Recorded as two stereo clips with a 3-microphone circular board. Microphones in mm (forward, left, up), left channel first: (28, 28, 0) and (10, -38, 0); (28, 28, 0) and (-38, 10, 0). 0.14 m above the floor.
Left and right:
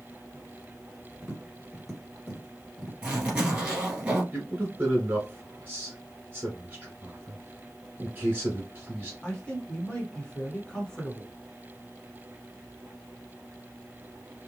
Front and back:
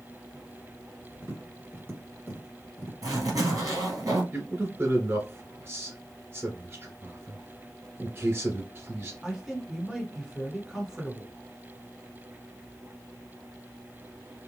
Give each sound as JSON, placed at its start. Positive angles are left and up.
{"t": 1.2, "sound": "tapping", "azimuth_deg": 175, "distance_m": 1.6}
{"t": 3.0, "sound": "a zipper", "azimuth_deg": -175, "distance_m": 1.9}
{"t": 4.3, "sound": "a man speaking", "azimuth_deg": -145, "distance_m": 1.8}
{"t": 9.2, "sound": "a man speaking", "azimuth_deg": 125, "distance_m": 1.2}